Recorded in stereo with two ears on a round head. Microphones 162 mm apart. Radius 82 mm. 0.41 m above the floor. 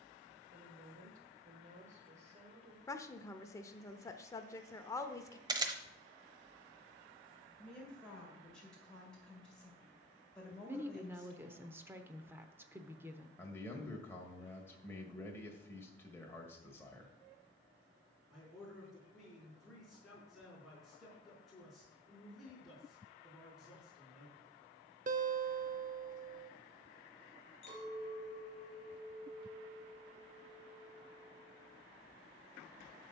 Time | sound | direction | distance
0.5 | a woman speaking | 45° right (ahead or behind) | 2 m
2.9 | a woman speaking | 20° left (ahead or behind) | 0.8 m
5.5 | a camera shutter | 25° right (ahead or behind) | 0.9 m
7.6 | a woman speaking | 5° left (ahead or behind) | 2 m
10.7 | a woman speaking | 15° right (ahead or behind) | 0.8 m
13.4 | a man speaking | 10° left (ahead or behind) | 1.9 m
18.3 | a man speaking | centre (ahead or behind) | 4.5 m
25.1 | a guitar | 50° right (ahead or behind) | 0.6 m
27.6 | a clink | 35° left (ahead or behind) | 4.5 m